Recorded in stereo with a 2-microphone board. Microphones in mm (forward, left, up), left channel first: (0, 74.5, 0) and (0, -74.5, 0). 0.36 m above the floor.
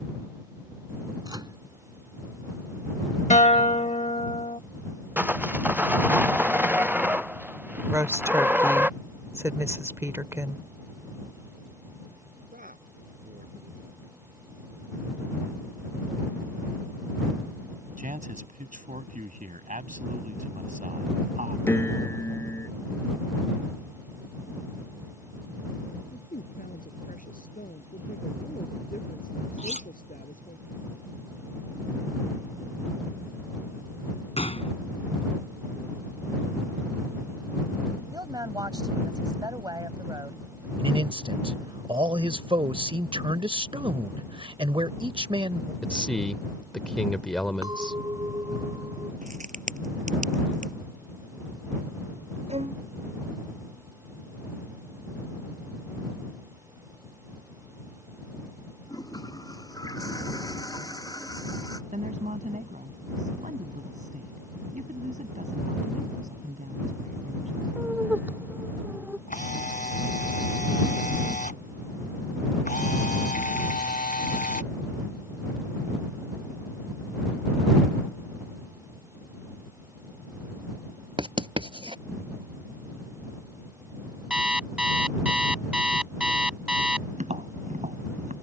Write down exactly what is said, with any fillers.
Roast turkey, said Missus Peterkin. Jazz has pitchforked you here, absolutely to my side. Ah. A few pounds of precious stones would make a world of difference in the social status of... The old man watched him as he sped away up the road. In an instant, all his foes seemed turned to stone, and where each man could see the king of the elements. Then there's Montenegro. Splendid little state. You could lose a dozen Montenegros up and down its great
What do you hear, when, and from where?
1.2 s a microwave: 25° right (ahead or behind)
3.3 s a guitar: 50° left (ahead or behind)
5.2 s sawing: 10° right (ahead or behind)
7.9 s a woman speaking: 20° right (ahead or behind)
12.5 s a man speaking: 80° right
18.0 s a man speaking: 65° right (ahead or behind)
21.7 s a piano: 15° left (ahead or behind)
26.1 s a woman speaking: 70° left (ahead or behind)
29.6 s cutlery clinking: 55° left (ahead or behind)
34.4 s a gunshot: 45° left (ahead or behind)
38.1 s a woman speaking: 30° right (ahead or behind)
40.8 s a man speaking: 35° right (ahead or behind)
45.8 s a man speaking: 5° left (ahead or behind)
47.6 s a clink: 30° right (ahead or behind)
49.2 s a crack: 60° right (ahead or behind)
52.5 s a violin: 45° right (ahead or behind)
58.9 s a toilet flushing: 25° left (ahead or behind)
61.9 s a woman speaking: 60° right (ahead or behind)
67.8 s laughter: 10° right (ahead or behind)
69.3 s a camera shutter: 70° left (ahead or behind)
81.2 s writing: 35° right (ahead or behind)
84.3 s an alarm clock: 5° right (ahead or behind)
87.2 s tapping: 60° right (ahead or behind)